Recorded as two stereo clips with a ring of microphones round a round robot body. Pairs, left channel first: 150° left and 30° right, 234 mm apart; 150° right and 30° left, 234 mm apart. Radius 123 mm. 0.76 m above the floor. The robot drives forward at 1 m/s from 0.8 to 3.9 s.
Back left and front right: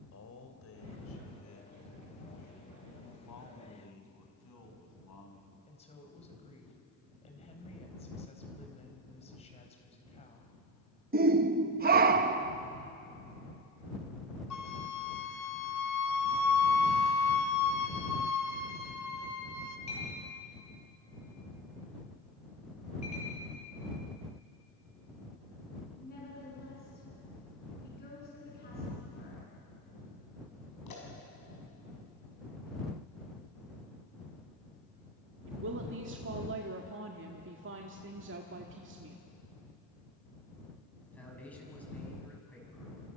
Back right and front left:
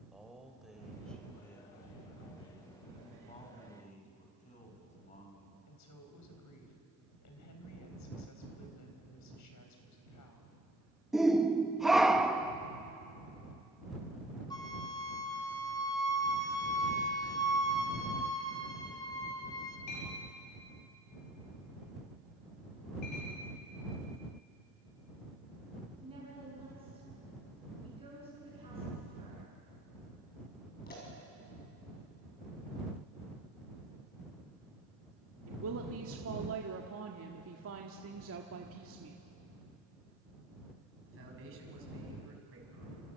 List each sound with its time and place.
0.1 s a man speaking: 120° left, 3 m; by 5.6 s 150° left, 5.5 m
5.7 s a woman speaking: 145° right, 4 m
11.1 s a shout: 60° right, 0.8 m
14.5 s a flute: 135° left, 2.5 m
19.9 s a clink: 145° right, 10 m
26.0 s a woman speaking: 100° left, 7 m
30.9 s a pop: 155° left, 6.5 m
35.5 s a woman speaking: 5° left, 1.6 m
41.0 s a man speaking: 65° left, 6.5 m